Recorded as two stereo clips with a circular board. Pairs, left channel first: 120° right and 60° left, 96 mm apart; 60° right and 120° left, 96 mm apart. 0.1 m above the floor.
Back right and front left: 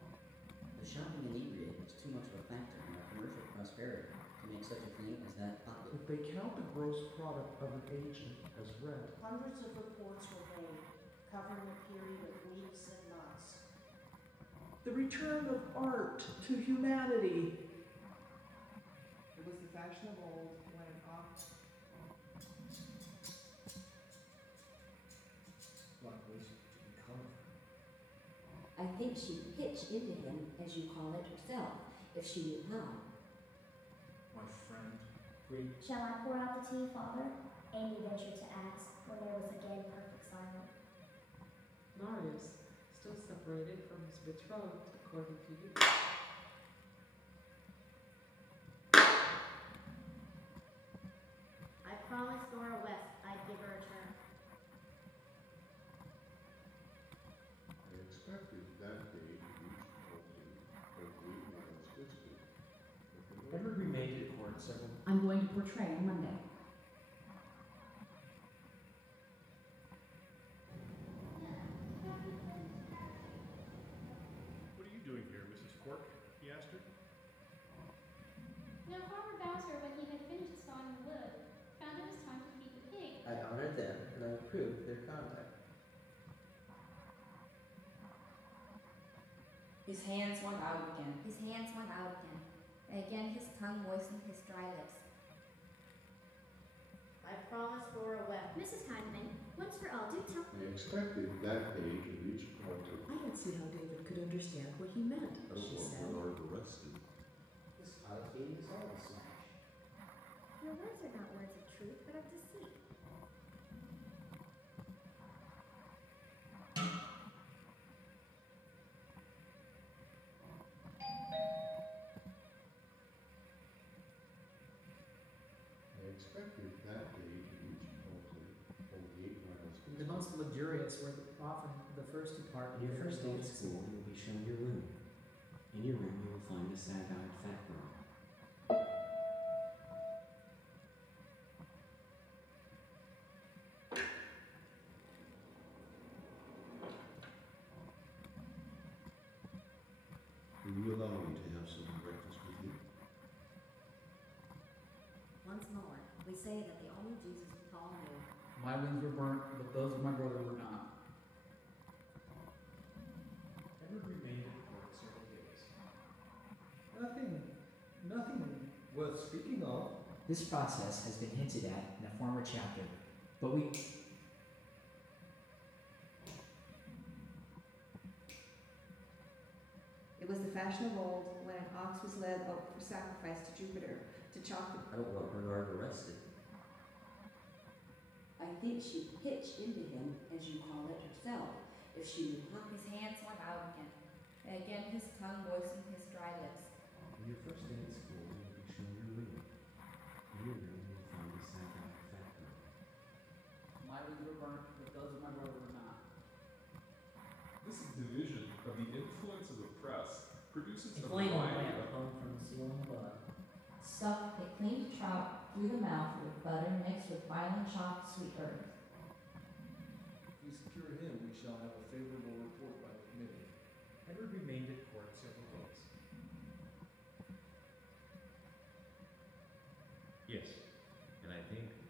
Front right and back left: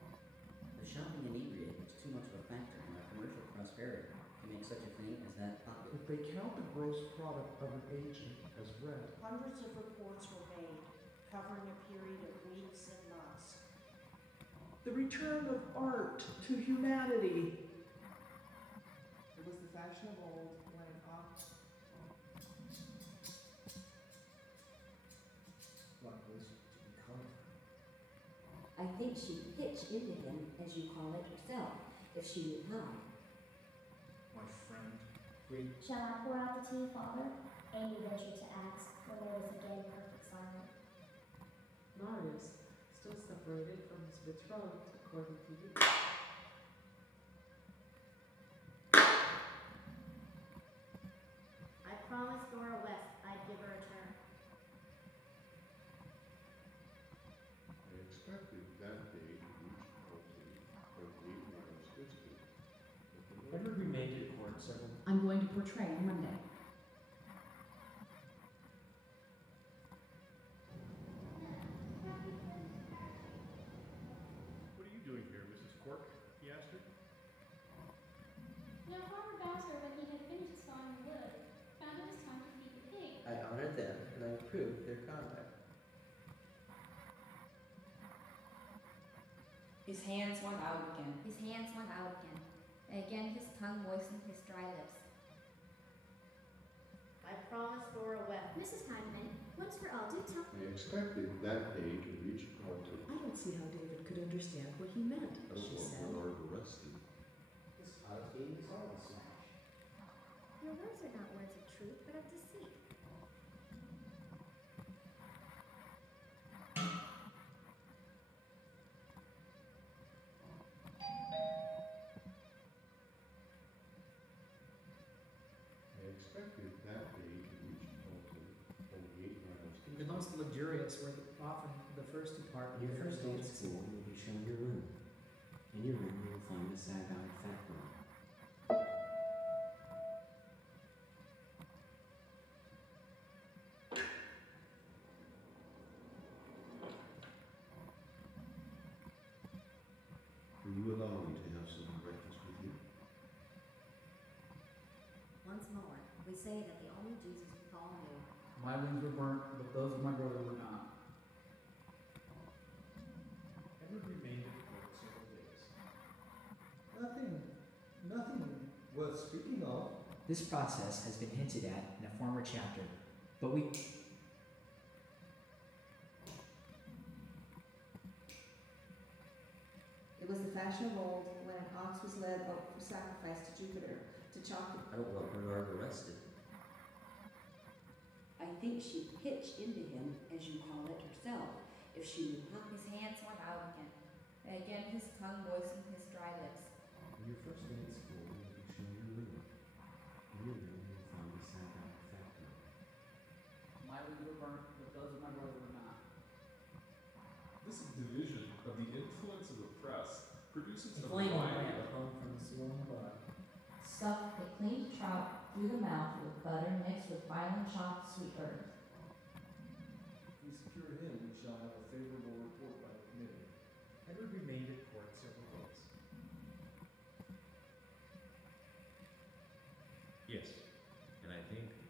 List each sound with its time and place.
0.8 s a man speaking: 70° left, 1.4 m
5.9 s a woman speaking: straight behind, 1.3 m
9.2 s a woman speaking: 150° right, 2 m
14.8 s a woman speaking: 5° left, 1.4 m
19.4 s a woman speaking: 10° right, 2.0 m
21.4 s scissors: 170° right, 1.6 m
26.0 s a man speaking: 110° left, 2 m
28.8 s a woman speaking: 90° left, 2 m
34.3 s a man speaking: 155° right, 2.0 m
35.8 s a woman speaking: 90° right, 2.5 m
42.0 s a woman speaking: 50° right, 1.7 m
45.8 s a clap: 40° right, 1.0 m
51.8 s a woman speaking: 105° left, 1.1 m
57.8 s a man speaking: 140° right, 2 m
63.5 s a man speaking: 80° right, 2.5 m
65.1 s a woman speaking: 30° left, 1.1 m
70.7 s a child speaking: 75° left, 3 m
74.8 s a man speaking: 150° left, 1.1 m
78.9 s a woman speaking: 45° right, 3 m
83.2 s a man speaking: 145° right, 2.0 m
89.9 s a woman speaking: 25° left, 2.5 m
91.2 s a woman speaking: 15° left, 1.4 m
97.2 s a woman speaking: 165° right, 2.5 m
98.5 s a woman speaking: 125° left, 1.4 m
100.5 s a man speaking: 35° left, 3 m
103.1 s a woman speaking: 100° right, 1.2 m
105.5 s a man speaking: 5° left, 1.3 m
107.8 s a man speaking: 65° left, 2.5 m
110.6 s a woman speaking: 40° left, 1.1 m
116.8 s a snare drum: 60° left, 1.8 m
121.0 s a doorbell: 115° left, 3 m
125.9 s a man speaking: 55° left, 2 m
130.0 s a man speaking: 50° left, 1.1 m
132.7 s a man speaking: 125° right, 2 m
138.7 s a piano: 140° right, 0.7 m
143.9 s a clunk: 100° left, 0.9 m
150.6 s a man speaking: 15° right, 1.5 m
155.4 s a woman speaking: 90° right, 1.1 m
158.6 s a man speaking: 155° left, 2 m
163.8 s a man speaking: 120° right, 2.5 m
166.9 s a man speaking: 120° left, 1.4 m
170.3 s a man speaking: 145° right, 1.4 m
173.7 s a finger snap: 90° left, 2.5 m
180.2 s a woman speaking: 135° left, 1.8 m
184.9 s a man speaking: 140° right, 1.1 m
188.4 s a woman speaking: 155° right, 2.0 m
192.7 s a woman speaking: straight behind, 1.7 m
197.2 s a man speaking: 115° left, 1.1 m
203.8 s a man speaking: 50° left, 3 m
207.6 s a man speaking: 70° right, 1.5 m
210.9 s a man speaking: 10° right, 2.5 m
213.8 s a woman speaking: 65° left, 3.5 m
220.3 s a man speaking: 150° left, 2 m
224.1 s a man speaking: 100° left, 1.5 m
230.3 s a man speaking: 20° left, 1.1 m